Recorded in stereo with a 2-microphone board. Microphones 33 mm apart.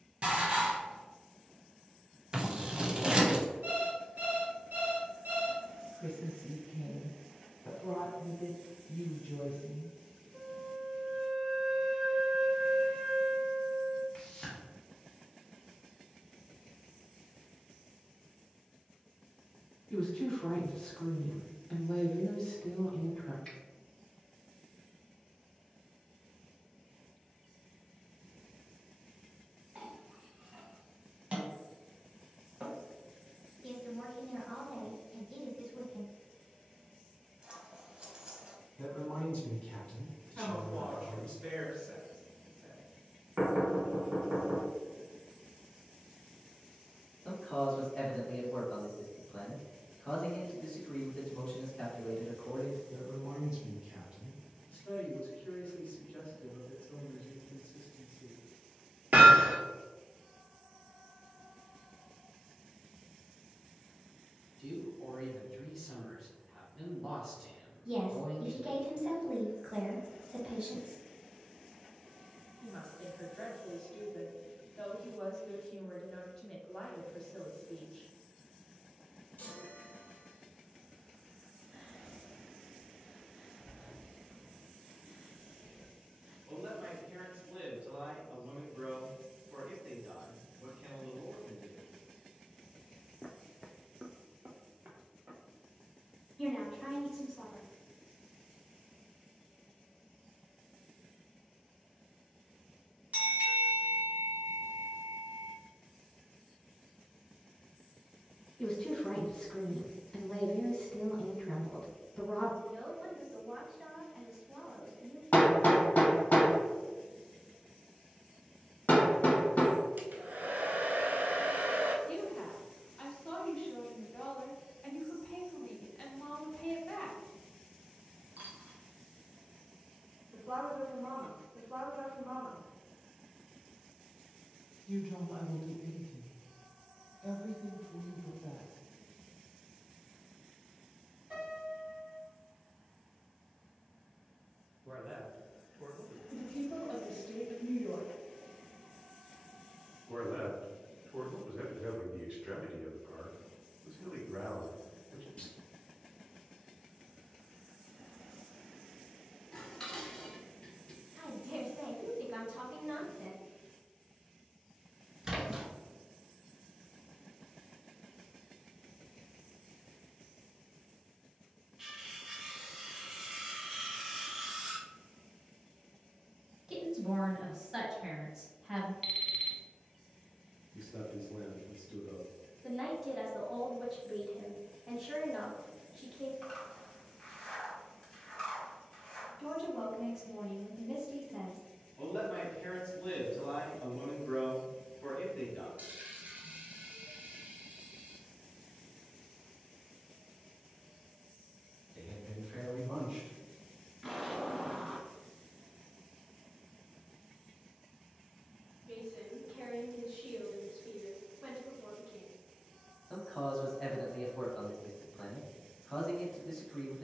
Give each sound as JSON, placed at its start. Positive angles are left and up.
{"t": 0.2, "sound": "dishes clattering", "side_deg": -35, "distance_m": 1.0}
{"t": 2.3, "sound": "scissors", "side_deg": -25, "distance_m": 0.6}
{"t": 3.6, "sound": "an alarm clock", "side_deg": -75, "distance_m": 1.8}
{"t": 5.9, "sound": "a woman speaking", "side_deg": 45, "distance_m": 1.8}
{"t": 10.3, "sound": "a flute", "side_deg": -5, "distance_m": 0.8}
{"t": 14.2, "sound": "a whoosh", "side_deg": 20, "distance_m": 1.2}
{"t": 19.9, "sound": "a woman speaking", "side_deg": 15, "distance_m": 1.1}
{"t": 23.4, "sound": "a finger snap", "side_deg": 15, "distance_m": 1.6}
{"t": 29.8, "sound": "a clink", "side_deg": -35, "distance_m": 1.0}
{"t": 33.6, "sound": "a woman speaking", "side_deg": -5, "distance_m": 1.1}
{"t": 37.4, "sound": "scissors", "side_deg": -30, "distance_m": 0.8}
{"t": 38.8, "sound": "a man speaking", "side_deg": 35, "distance_m": 1.6}
{"t": 40.4, "sound": "a woman speaking", "side_deg": -35, "distance_m": 1.8}
{"t": 43.4, "sound": "knocking", "side_deg": -45, "distance_m": 1.5}
{"t": 47.2, "sound": "a man speaking", "side_deg": 15, "distance_m": 1.3}
{"t": 52.9, "sound": "a man speaking", "side_deg": -25, "distance_m": 1.4}
{"t": 54.7, "sound": "a man speaking", "side_deg": 35, "distance_m": 1.6}
{"t": 59.1, "sound": "hammering", "side_deg": -55, "distance_m": 1.1}
{"t": 64.6, "sound": "a man speaking", "side_deg": 5, "distance_m": 1.3}
{"t": 67.8, "sound": "a woman speaking", "side_deg": -30, "distance_m": 1.1}
{"t": 72.6, "sound": "a woman speaking", "side_deg": 15, "distance_m": 1.1}
{"t": 79.4, "sound": "a chime", "side_deg": 55, "distance_m": 1.0}
{"t": 81.7, "sound": "whispering", "side_deg": -40, "distance_m": 1.8}
{"t": 86.5, "sound": "a man speaking", "side_deg": -45, "distance_m": 1.7}
{"t": 93.2, "sound": "footsteps", "side_deg": 35, "distance_m": 0.6}
{"t": 96.4, "sound": "a woman speaking", "side_deg": 5, "distance_m": 1.4}
{"t": 103.1, "sound": "a bell", "side_deg": -45, "distance_m": 1.8}
{"t": 108.6, "sound": "a woman speaking", "side_deg": 20, "distance_m": 1.2}
{"t": 112.6, "sound": "a woman speaking", "side_deg": 0, "distance_m": 1.2}
{"t": 115.3, "sound": "hammering", "side_deg": 50, "distance_m": 1.2}
{"t": 120.0, "sound": "a hair dryer", "side_deg": -70, "distance_m": 0.5}
{"t": 122.0, "sound": "a woman speaking", "side_deg": 30, "distance_m": 1.0}
{"t": 128.4, "sound": "a dropped coin", "side_deg": -70, "distance_m": 1.1}
{"t": 130.3, "sound": "a woman speaking", "side_deg": -50, "distance_m": 1.6}
{"t": 134.9, "sound": "a woman speaking", "side_deg": 0, "distance_m": 1.1}
{"t": 141.3, "sound": "a piano", "side_deg": -40, "distance_m": 1.9}
{"t": 144.8, "sound": "a man speaking", "side_deg": -20, "distance_m": 1.2}
{"t": 146.3, "sound": "a woman speaking", "side_deg": 30, "distance_m": 1.4}
{"t": 150.1, "sound": "a man speaking", "side_deg": -30, "distance_m": 1.8}
{"t": 155.4, "sound": "a clunk", "side_deg": 35, "distance_m": 0.8}
{"t": 159.5, "sound": "dishes clattering", "side_deg": 20, "distance_m": 1.0}
{"t": 161.2, "sound": "a woman speaking", "side_deg": -45, "distance_m": 1.4}
{"t": 165.2, "sound": "a splash", "side_deg": -20, "distance_m": 1.1}
{"t": 171.8, "sound": "cutlery clinking", "side_deg": -15, "distance_m": 0.9}
{"t": 176.7, "sound": "a woman speaking", "side_deg": -15, "distance_m": 1.1}
{"t": 179.0, "sound": "an alarm clock", "side_deg": 0, "distance_m": 0.6}
{"t": 180.7, "sound": "a man speaking", "side_deg": -35, "distance_m": 1.8}
{"t": 182.6, "sound": "a woman speaking", "side_deg": -10, "distance_m": 1.3}
{"t": 186.4, "sound": "a zipper", "side_deg": 20, "distance_m": 1.7}
{"t": 189.4, "sound": "a woman speaking", "side_deg": -10, "distance_m": 1.3}
{"t": 192.0, "sound": "a man speaking", "side_deg": 35, "distance_m": 1.5}
{"t": 195.8, "sound": "a dropped coin", "side_deg": -65, "distance_m": 0.8}
{"t": 201.9, "sound": "a man speaking", "side_deg": -25, "distance_m": 2.0}
{"t": 204.0, "sound": "an explosion", "side_deg": -10, "distance_m": 1.8}
{"t": 208.9, "sound": "a woman speaking", "side_deg": -35, "distance_m": 1.9}
{"t": 213.1, "sound": "a man speaking", "side_deg": 15, "distance_m": 1.0}